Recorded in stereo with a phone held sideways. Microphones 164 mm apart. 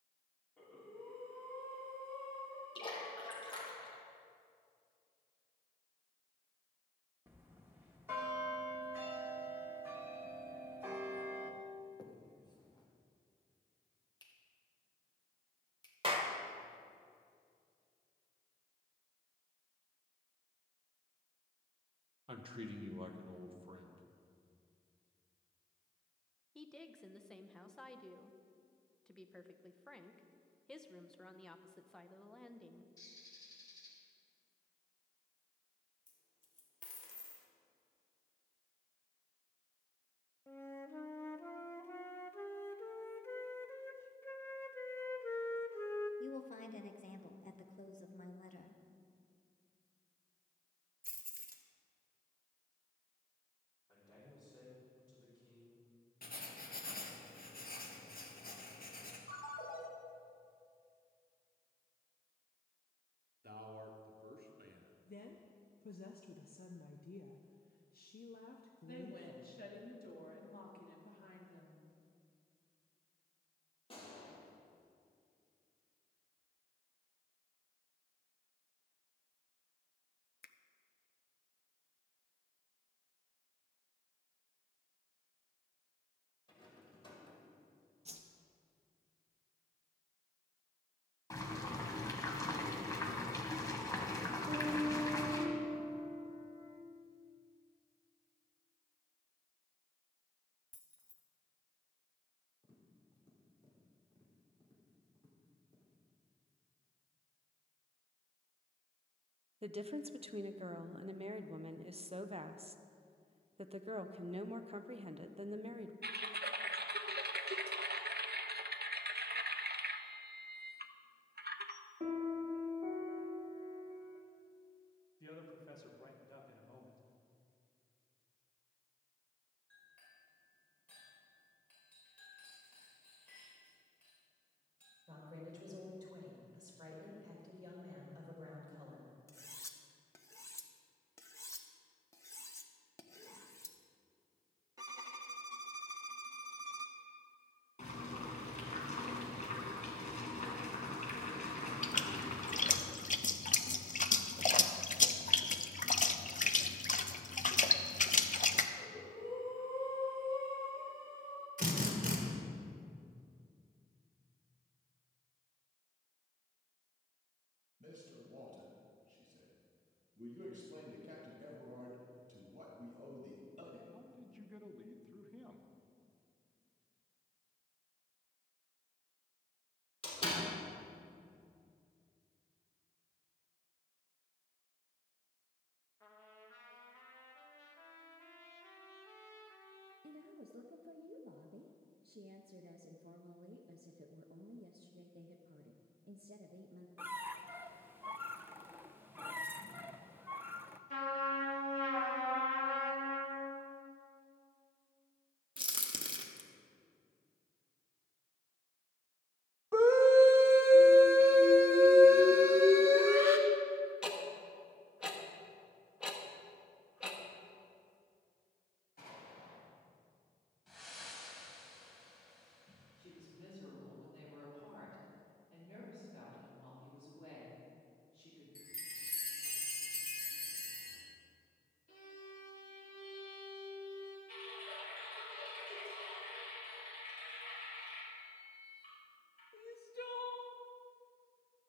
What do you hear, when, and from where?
0.6 s breathing: 10° left (ahead or behind), 4 m
2.8 s a splash: 30° left (ahead or behind), 2 m
7.3 s a bell: 15° right (ahead or behind), 1.5 m
12.0 s a finger snap: 25° left (ahead or behind), 1.4 m
16.0 s a clap: 35° right (ahead or behind), 1.3 m
22.3 s a man speaking: 35° right (ahead or behind), 1.0 m
26.6 s a woman speaking: 5° left (ahead or behind), 0.8 m
33.0 s a bird: 25° left (ahead or behind), 3 m
36.1 s a dropped coin: 50° left (ahead or behind), 2 m
40.5 s a flute: 15° left (ahead or behind), 0.6 m
46.2 s a woman speaking: 50° left (ahead or behind), 0.9 m
51.0 s keys jangling: 60° right (ahead or behind), 1.0 m
53.9 s a man speaking: 30° left (ahead or behind), 5.5 m
56.2 s writing: 65° left (ahead or behind), 1.6 m
59.3 s a ringtone: 65° left (ahead or behind), 1.2 m
63.4 s a man speaking: 75° right (ahead or behind), 1.1 m
65.1 s a woman speaking: 70° left (ahead or behind), 0.6 m
68.9 s a woman speaking: 65° left (ahead or behind), 2 m
73.9 s a gunshot: 35° left (ahead or behind), 2.5 m
80.4 s a finger snap: 75° left (ahead or behind), 0.5 m
86.5 s a rattle: 30° left (ahead or behind), 2.5 m
88.0 s a whoosh: 40° right (ahead or behind), 1.0 m
91.3 s boiling: 20° left (ahead or behind), 1.5 m
94.5 s a piano: 40° right (ahead or behind), 4 m
100.7 s keys jangling: 50° right (ahead or behind), 2.0 m
102.6 s tapping: 30° left (ahead or behind), 2.5 m
109.6 s a woman speaking: 40° right (ahead or behind), 0.5 m
116.0 s typing on a keyboard: 85° right, 0.5 m
122.0 s a piano: 40° right (ahead or behind), 1.2 m
125.2 s a man speaking: 25° left (ahead or behind), 1.6 m
129.7 s a clink: 10° left (ahead or behind), 5 m
135.1 s a woman speaking: 25° right (ahead or behind), 5 m
139.3 s cutlery clinking: 15° left (ahead or behind), 0.8 m
144.8 s a violin: 20° right (ahead or behind), 0.9 m
147.8 s boiling: 50° left (ahead or behind), 2.5 m
151.8 s a splash: 50° left (ahead or behind), 0.6 m
158.8 s breathing: 35° left (ahead or behind), 4 m
161.6 s a drill: 55° right (ahead or behind), 1.7 m
167.8 s a man speaking: 50° right (ahead or behind), 2 m
173.9 s a man speaking: centre (ahead or behind), 1.0 m
180.0 s a door slam: 35° left (ahead or behind), 3.5 m
186.0 s a trumpet: 20° left (ahead or behind), 1.6 m
190.0 s a woman speaking: 80° right, 0.7 m
197.0 s a squeak: 15° right (ahead or behind), 0.6 m
200.9 s a trumpet: 45° left (ahead or behind), 3 m
205.6 s a crack: 30° right (ahead or behind), 1.0 m
209.7 s a scream: 15° right (ahead or behind), 0.9 m
214.0 s ticking: 5° right (ahead or behind), 1.4 m
219.0 s an explosion: 70° left (ahead or behind), 4.5 m
220.7 s breathing: centre (ahead or behind), 2 m
223.0 s a woman speaking: 60° left (ahead or behind), 4.5 m
228.6 s a chime: 70° left (ahead or behind), 2.5 m
231.9 s a violin: 55° left (ahead or behind), 3 m
234.3 s typing on a keyboard: 55° left (ahead or behind), 5 m
239.5 s crying: 80° left, 1.0 m